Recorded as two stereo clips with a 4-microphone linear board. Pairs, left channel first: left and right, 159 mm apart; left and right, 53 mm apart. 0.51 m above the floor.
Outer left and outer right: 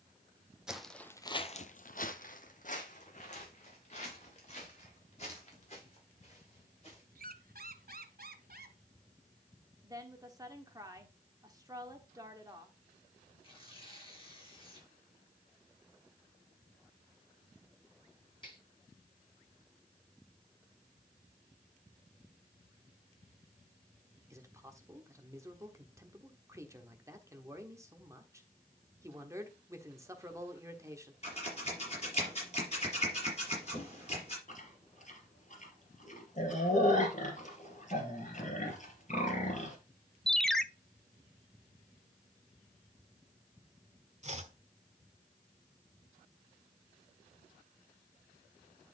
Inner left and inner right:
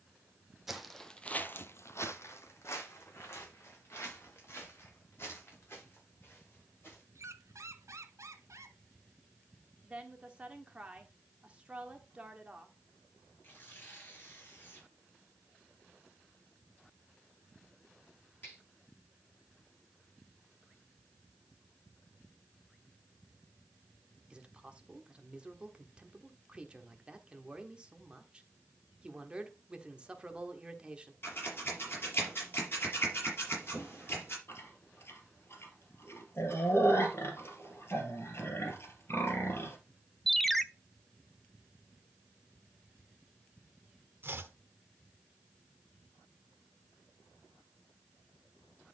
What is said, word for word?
Then, with a sudden cry, Astralis darted off. Is it possible that a miserable, contemptible creature like that can worry me so much? He wondered with insufferable irritation.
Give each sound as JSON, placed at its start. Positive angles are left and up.
{"t": 0.7, "sound": "footsteps", "side_deg": -5, "distance_m": 1.1}
{"t": 7.2, "sound": "a squeak", "side_deg": -70, "distance_m": 0.8}
{"t": 9.8, "sound": "a woman speaking", "side_deg": -25, "distance_m": 1.5}
{"t": 13.4, "sound": "tearing paper", "side_deg": 35, "distance_m": 4.0}
{"t": 18.4, "sound": "a finger snap", "side_deg": 30, "distance_m": 7.0}
{"t": 24.3, "sound": "a man speaking", "side_deg": -20, "distance_m": 1.2}
{"t": 31.2, "sound": "scissors", "side_deg": 45, "distance_m": 4.5}
{"t": 34.5, "sound": "chewing", "side_deg": 50, "distance_m": 2.0}
{"t": 40.3, "sound": "a ringtone", "side_deg": 0, "distance_m": 0.5}
{"t": 44.2, "sound": "chopping", "side_deg": -45, "distance_m": 1.2}